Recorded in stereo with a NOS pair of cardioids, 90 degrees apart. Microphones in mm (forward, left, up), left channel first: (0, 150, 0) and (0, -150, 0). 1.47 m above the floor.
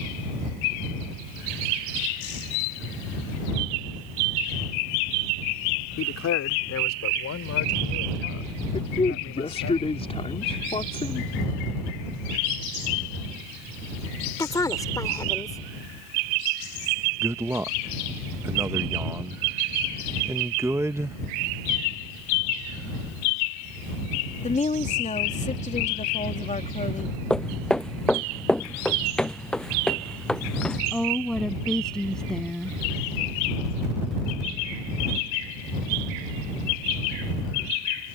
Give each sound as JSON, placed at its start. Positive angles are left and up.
{"t": 6.0, "sound": "a man speaking", "azimuth_deg": 60}
{"t": 8.7, "sound": "a man speaking", "azimuth_deg": 20}
{"t": 14.4, "sound": "a woman speaking", "azimuth_deg": 10}
{"t": 17.2, "sound": "a man speaking", "azimuth_deg": -10}
{"t": 24.4, "sound": "a woman speaking", "azimuth_deg": 25}
{"t": 27.3, "sound": "footsteps", "azimuth_deg": 0}
{"t": 30.9, "sound": "a woman speaking", "azimuth_deg": 0}